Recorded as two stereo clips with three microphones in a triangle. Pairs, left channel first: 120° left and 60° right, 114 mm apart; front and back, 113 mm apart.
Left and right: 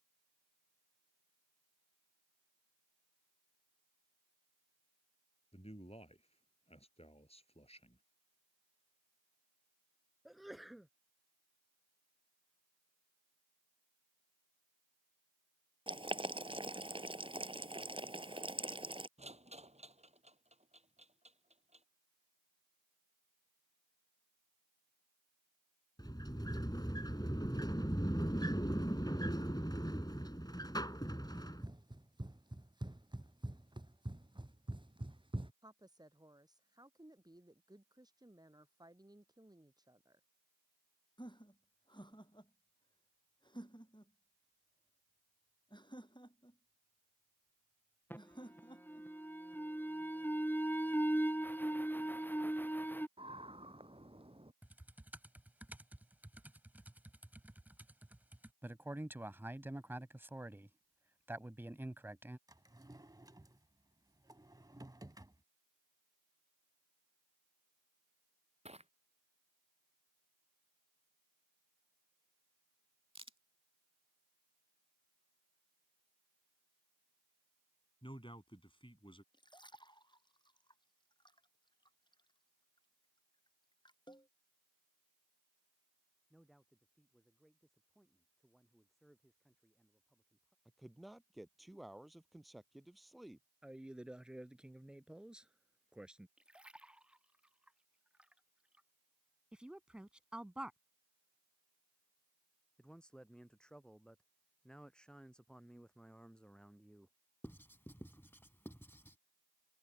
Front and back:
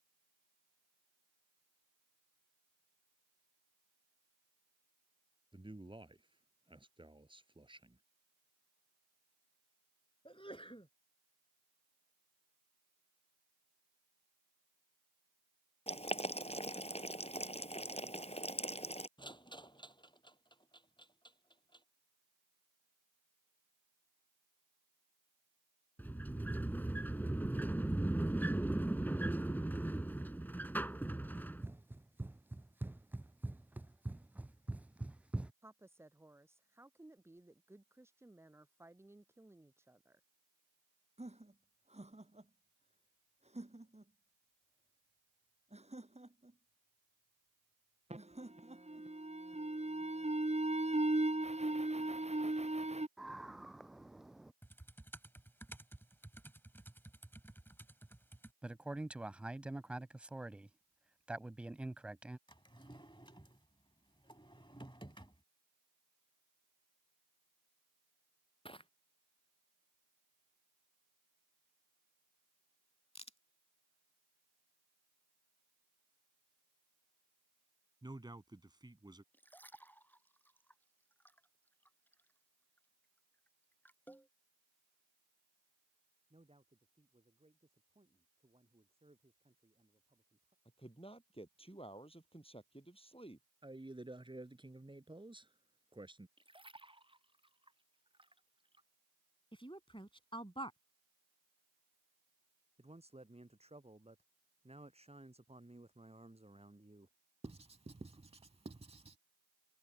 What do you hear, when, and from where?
5.5 s a man speaking: 140° left
10.2 s a sneeze: 30° left
15.9 s boiling: 20° right
19.2 s a rattle: 45° right
26.0 s a sliding door: 70° left
31.4 s running footsteps: 110° right; by 35.5 s 100° right
35.6 s a woman speaking: 115° right
41.2 s laughter: 165° left
48.1 s an alarm: 165° right
53.2 s a scream: 95° right
54.6 s typing on a keyboard: 20° right
58.6 s a man speaking: 110° right
62.5 s a drawer: 20° right
68.7 s crushing: 40° right
73.2 s a crack: 25° right
78.0 s a man speaking: 140° left
79.3 s a splash: 75° left
86.3 s a man speaking: 150° right
90.7 s a man speaking: 30° left
93.6 s a man speaking: 140° right
96.4 s a splash: 140° right
99.5 s a woman speaking: 20° left
102.8 s a man speaking: 155° right
107.4 s writing: 175° right